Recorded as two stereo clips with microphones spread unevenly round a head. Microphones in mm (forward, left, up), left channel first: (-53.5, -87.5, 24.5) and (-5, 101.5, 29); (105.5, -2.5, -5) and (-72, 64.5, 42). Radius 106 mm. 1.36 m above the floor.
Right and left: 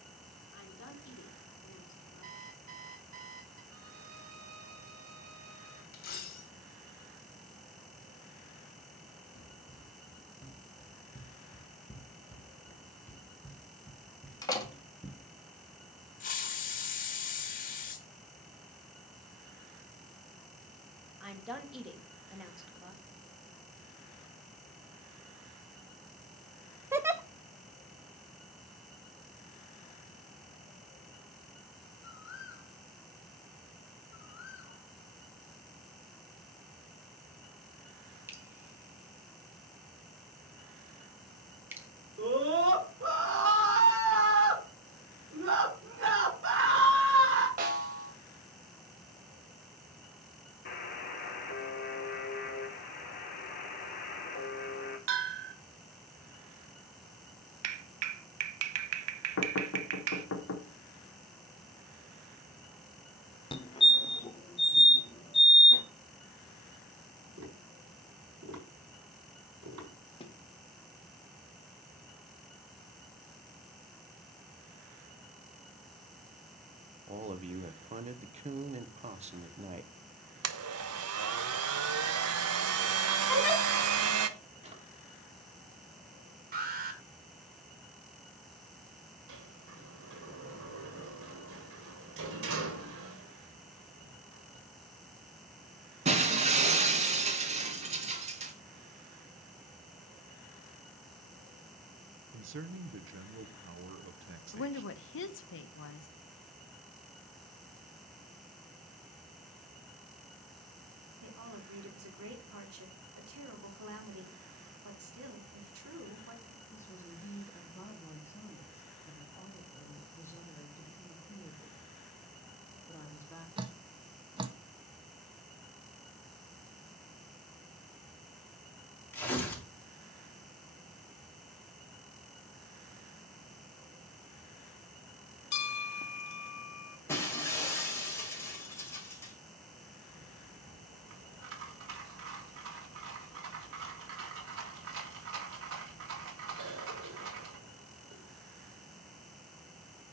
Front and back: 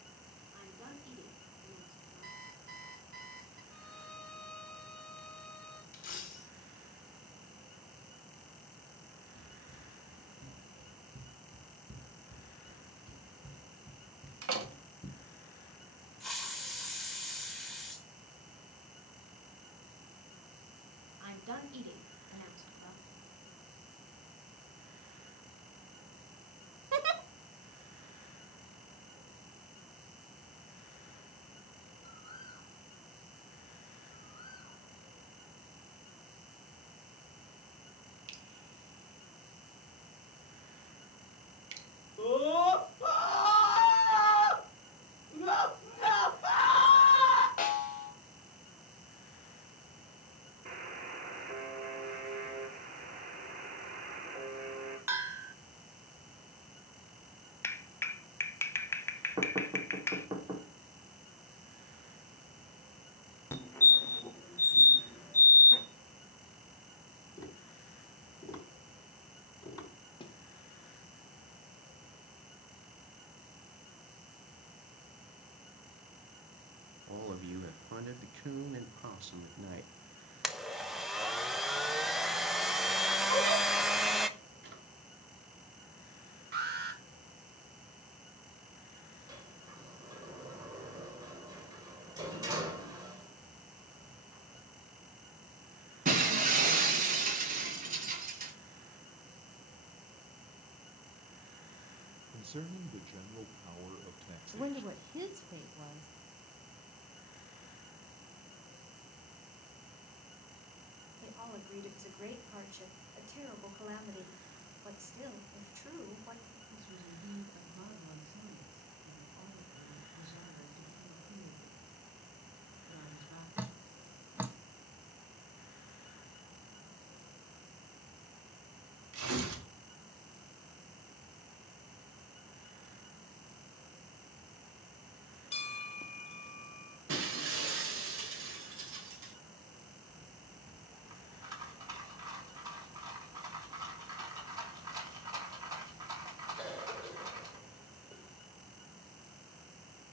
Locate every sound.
0.5 s a woman speaking: 130° right, 3.5 m
2.2 s an alarm clock: 120° left, 2.0 m
3.7 s a violin: 70° left, 1.9 m
5.9 s a dropped coin: 75° right, 1.3 m
9.3 s running footsteps: 175° right, 3 m; by 15.2 s 35° left, 1.3 m
14.4 s a door slam: 175° right, 2.0 m
16.2 s a hiss: 125° right, 1.3 m
21.2 s a woman speaking: 165° left, 2.5 m
26.9 s a giggle: 155° left, 0.9 m
32.0 s a bird: 100° right, 1.6 m
38.3 s dripping: 155° left, 1.7 m
42.2 s a scream: 40° left, 4 m
47.6 s a snare drum: 25° left, 2 m
50.6 s a buzzer: 145° right, 3 m
55.1 s a bell: 90° left, 1.9 m
57.6 s a clap: 60° left, 0.7 m
59.4 s knocking: 130° right, 1.5 m
63.5 s a fire alarm: 65° right, 1.1 m
67.4 s tapping: 55° left, 5 m
70.2 s a thud: 90° right, 0.9 m
77.1 s a man speaking: 130° left, 1.1 m
80.4 s a blender: 75° left, 1.0 m
83.3 s a giggle: 170° left, 4 m
84.6 s a drawer: 135° left, 2.5 m
86.5 s an alarm: 120° left, 3 m
89.3 s a sliding door: 90° left, 3.5 m
96.0 s breaking glass: 130° left, 2.5 m
102.3 s a man speaking: 95° left, 1.0 m
104.5 s a woman speaking: 130° right, 0.9 m
111.2 s a woman speaking: 85° left, 3 m
116.7 s a woman speaking: straight behind, 2.5 m
123.6 s dripping: 115° left, 0.7 m
129.1 s tearing paper: 175° left, 2.5 m
135.5 s a bell: 90° right, 0.7 m
137.1 s breaking glass: straight behind, 2.5 m
140.1 s a rattle: 90° left, 3 m
146.6 s a cough: 75° left, 4.5 m